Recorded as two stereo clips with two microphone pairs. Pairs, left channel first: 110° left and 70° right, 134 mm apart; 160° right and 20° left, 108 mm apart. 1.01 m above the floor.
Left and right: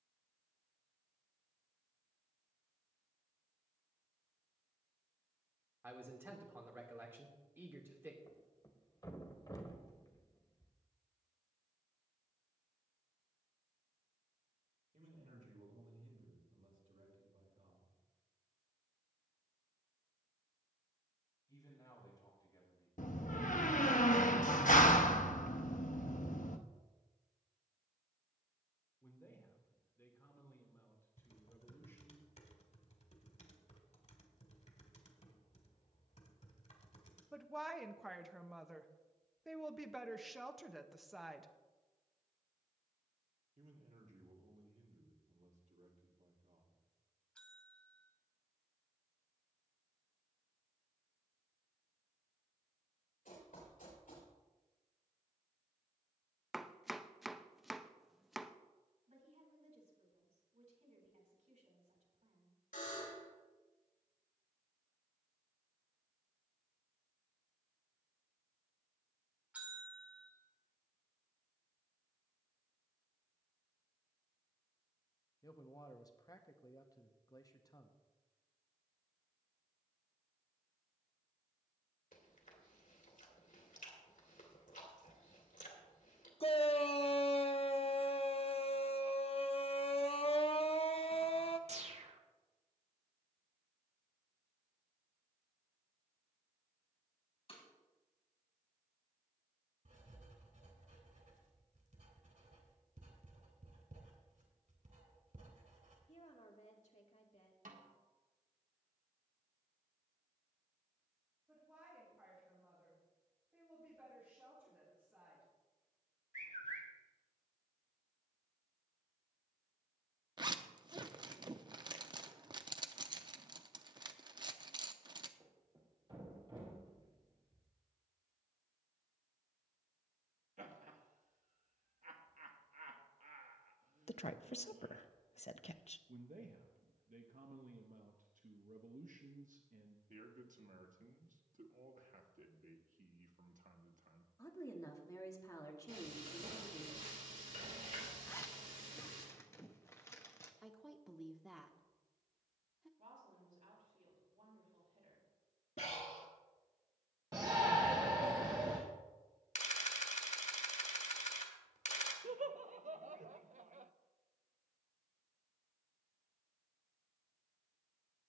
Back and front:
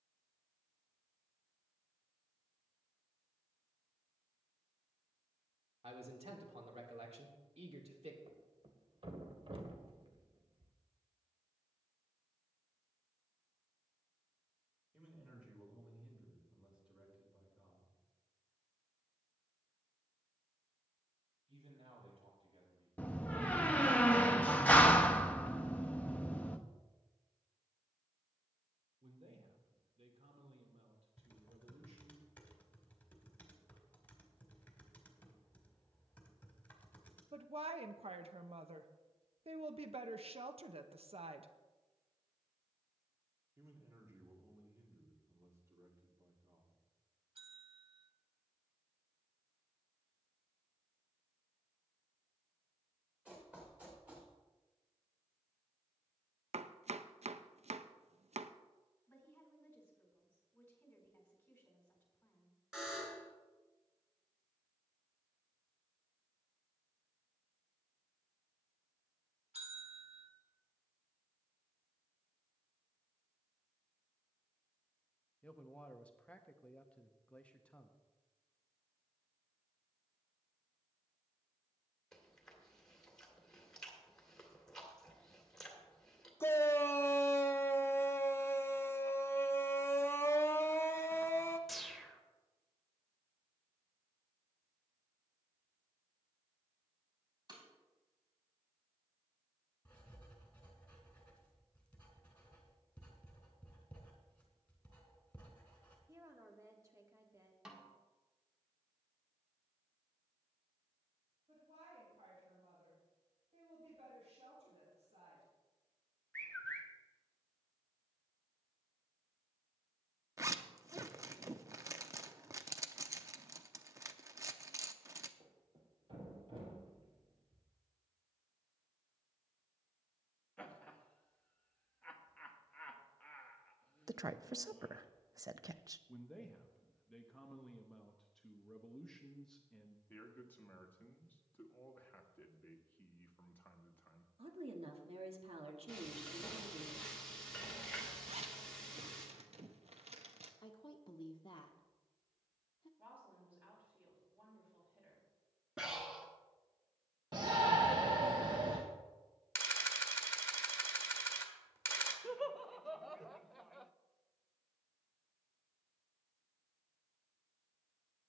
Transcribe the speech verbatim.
I was intent upon the recollection, eager to fix Human energy will only hinder unless directed by God. Even now they talk together before. When they happen, they commonly amount to a revolution. But why? Inquired her mother. They will be better sheltered at the side. Human energy will only hinder unless directed by God. But he had religious scruples, which hindered the execution of such a plan. The open water was practically up to the glacier tongue. Here on our red trachyte bed. But why? Inquired her mother. They will be better sheltered at the side. The tripe for supper, said Ketch. When they happen, they commonly amount to revolutions and... They are good Samaritans to all the half-dead bait he eat from time to time. Oddly enough, Mary's pallor changed immediately. I quite believe that. Rosalind was outfield, wonderful hitter.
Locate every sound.
5.8 s a man speaking: 5° left, 2.5 m
8.3 s a thud: 50° left, 1.4 m
14.9 s a man speaking: 55° right, 4 m
21.5 s a man speaking: 50° left, 6.5 m
23.0 s a door slam: 125° left, 0.7 m
29.0 s a man speaking: 40° left, 2.5 m
31.2 s typing on a keyboard: 130° left, 1.5 m
37.3 s a woman speaking: 20° left, 0.8 m
43.6 s a man speaking: 40° right, 2.5 m
47.4 s a bell: 30° left, 1.4 m
53.2 s running footsteps: 100° left, 6 m; by 54.3 s 95° left, 5.5 m
56.5 s chopping: 15° left, 0.6 m
59.1 s a woman speaking: 85° right, 4 m
62.7 s a buzzer: 105° left, 4.5 m
69.5 s a bell: 10° left, 2.5 m
75.4 s a man speaking: 135° left, 0.9 m
82.1 s chewing: 115° left, 2 m
86.4 s a shout: 140° left, 1.0 m
91.7 s a whoosh: 65° right, 1.1 m
97.5 s breaking glass: 70° left, 3 m
99.8 s writing: 80° right, 3 m
106.1 s a woman speaking: 80° left, 2 m
107.7 s a snare drum: 60° right, 1.7 m
111.5 s a woman speaking: 5° left, 6 m
116.3 s a bird: 125° left, 1.9 m
120.4 s a zipper: 30° right, 0.6 m
125.4 s a thud: 15° right, 3.5 m
130.6 s laughter: 80° right, 1.4 m
134.1 s a woman speaking: 75° left, 0.5 m
136.1 s a man speaking: 70° right, 0.9 m
140.1 s a man speaking: 85° right, 1.5 m
144.4 s a woman speaking: 45° left, 1.6 m
145.9 s frying: 75° right, 3 m
148.3 s a zipper: 40° left, 0.9 m
150.6 s a woman speaking: 150° right, 0.9 m
153.0 s a woman speaking: 55° right, 6.5 m
155.8 s breathing: 105° left, 2 m
157.3 s a shout: 15° right, 1.2 m
159.6 s a camera shutter: 135° left, 1.4 m
162.2 s laughter: 65° right, 0.6 m